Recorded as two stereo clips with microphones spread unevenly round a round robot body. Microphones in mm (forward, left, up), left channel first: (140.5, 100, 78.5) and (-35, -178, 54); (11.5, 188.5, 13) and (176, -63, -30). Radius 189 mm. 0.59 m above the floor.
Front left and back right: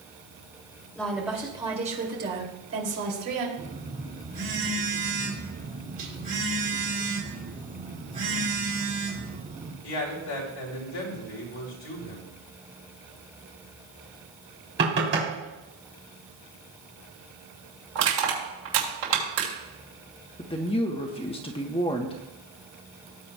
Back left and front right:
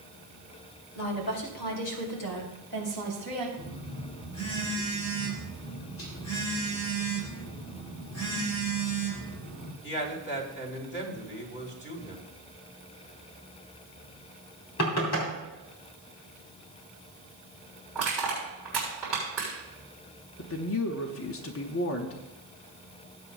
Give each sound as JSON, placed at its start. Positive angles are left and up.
{"t": 0.9, "sound": "a woman speaking", "azimuth_deg": 145, "distance_m": 2.5}
{"t": 3.6, "sound": "a phone buzzing", "azimuth_deg": 175, "distance_m": 2.5}
{"t": 9.8, "sound": "a man speaking", "azimuth_deg": 70, "distance_m": 3.0}
{"t": 14.8, "sound": "knocking", "azimuth_deg": 175, "distance_m": 3.0}
{"t": 17.9, "sound": "crushing", "azimuth_deg": -145, "distance_m": 6.0}
{"t": 20.4, "sound": "a woman speaking", "azimuth_deg": 125, "distance_m": 0.9}